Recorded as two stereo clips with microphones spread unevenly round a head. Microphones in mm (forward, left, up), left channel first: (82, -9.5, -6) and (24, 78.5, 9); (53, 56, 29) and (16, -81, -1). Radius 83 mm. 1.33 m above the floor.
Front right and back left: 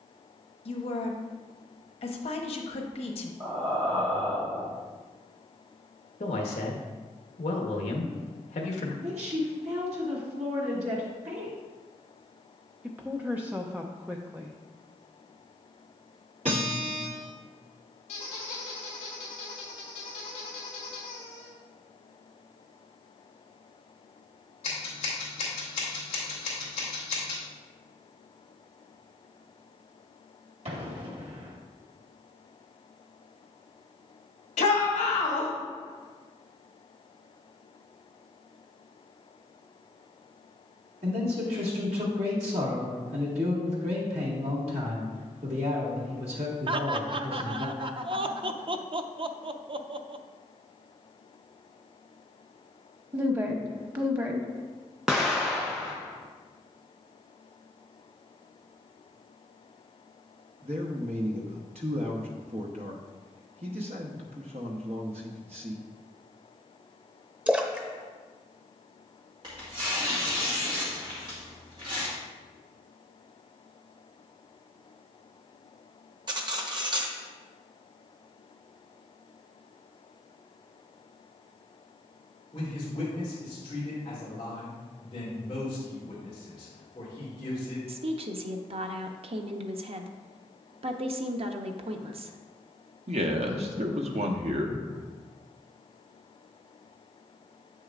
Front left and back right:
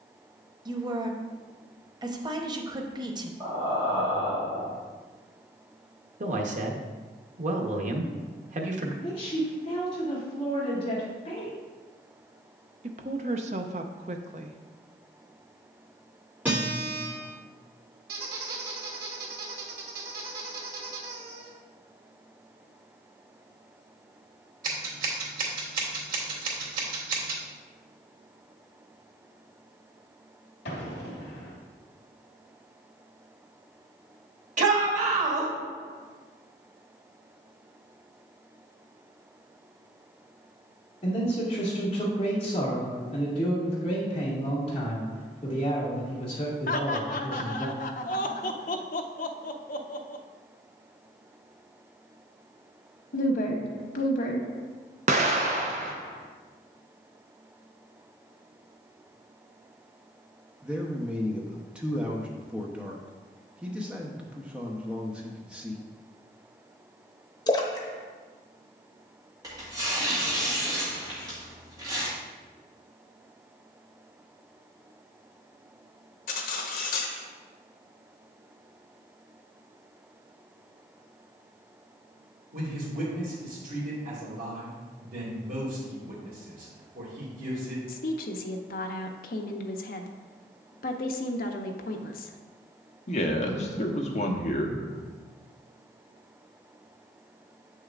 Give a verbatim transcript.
You were as fine as you could be to... So I said, "Well, William, have you forgotten?" Then she fell to the floor in a dead faint. She pulled herself up quickly. And then Sir Tristram took great sorrow, and endured with great pain long time, for the arrow that he was hurt withal hit him not. Bluebird, Bluebird. There remaining about two hours before dark, he decided to push on as long as he could see. When his witness is treated as a lie, then most he witnesses, for he gives it... Speeches he had thought out came into his head, but they seemed utterly pointless. Yes, there was one here.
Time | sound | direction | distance
0.7 | a woman speaking | 50° right | 0.9 m
3.4 | breathing | 170° right | 2 m
6.2 | a man speaking | 80° right | 1.1 m
9.0 | a woman speaking | 130° left | 2.5 m
12.8 | a woman speaking | 155° right | 0.5 m
16.4 | a guitar | 175° left | 3 m
18.1 | a squeak | 105° right | 3 m
24.6 | scissors | 90° right | 2.5 m
30.6 | an explosion | 100° left | 1.6 m
34.6 | a shout | 80° right | 2 m
41.0 | a man speaking | 130° left | 2 m
46.7 | laughter | 100° left | 0.6 m
53.1 | a woman speaking | 65° left | 0.9 m
55.1 | an explosion | 155° right | 0.7 m
60.6 | a man speaking | 175° left | 0.8 m
67.5 | a splash | 60° left | 0.8 m
69.4 | tearing paper | 175° right | 1.6 m
76.3 | cutlery clinking | 85° left | 1.0 m
82.5 | a man speaking | 115° right | 2 m
87.9 | a woman speaking | 100° left | 0.7 m
93.1 | a man speaking | 120° left | 0.8 m